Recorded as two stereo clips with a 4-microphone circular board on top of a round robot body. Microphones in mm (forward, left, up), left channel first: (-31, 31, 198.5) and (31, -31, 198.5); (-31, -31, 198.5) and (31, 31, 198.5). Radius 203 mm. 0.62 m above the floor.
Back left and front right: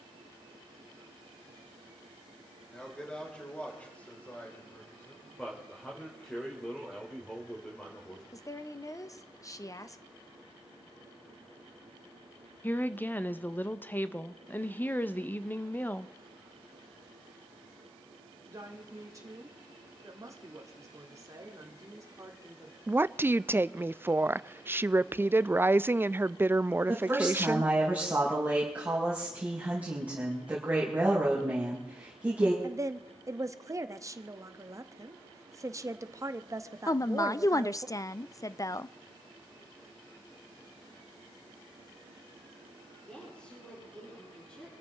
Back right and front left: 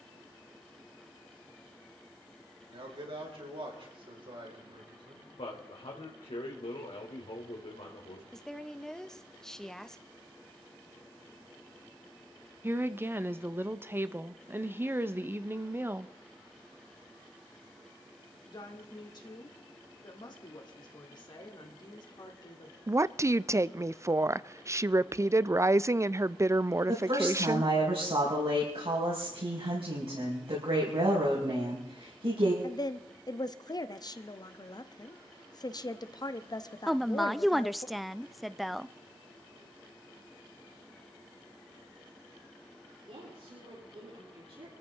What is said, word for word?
Now get out your watch for driving purposes. But how to carry little Albie home with him on the horse? Is there any news? She asked. Here again is the little table, and here is the evening meal. Dine with me too? That must be what she was going to say, and Undine's heart gave a... What do you take me for? She repeated, rising in her bitter mortification. The first time I ever saw the late Collis T. Huntington, the great railroad man, he gave... And then it was clear that she no longer loved him, since she had departed thus without... Oh, Mama, you understand, said Belle.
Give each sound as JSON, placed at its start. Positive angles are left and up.
{"t": 2.7, "sound": "a man speaking", "azimuth_deg": 55, "distance_m": 4.5}
{"t": 5.4, "sound": "a man speaking", "azimuth_deg": -145, "distance_m": 2.5}
{"t": 8.3, "sound": "a woman speaking", "azimuth_deg": 145, "distance_m": 1.3}
{"t": 12.6, "sound": "a woman speaking", "azimuth_deg": 85, "distance_m": 1.0}
{"t": 18.4, "sound": "a woman speaking", "azimuth_deg": -100, "distance_m": 2.5}
{"t": 22.9, "sound": "a woman speaking", "azimuth_deg": 10, "distance_m": 0.6}
{"t": 26.9, "sound": "a woman speaking", "azimuth_deg": 25, "distance_m": 4.5}
{"t": 32.6, "sound": "a woman speaking", "azimuth_deg": -95, "distance_m": 1.1}
{"t": 36.9, "sound": "a woman speaking", "azimuth_deg": 135, "distance_m": 0.7}
{"t": 43.0, "sound": "a woman speaking", "azimuth_deg": 60, "distance_m": 8.5}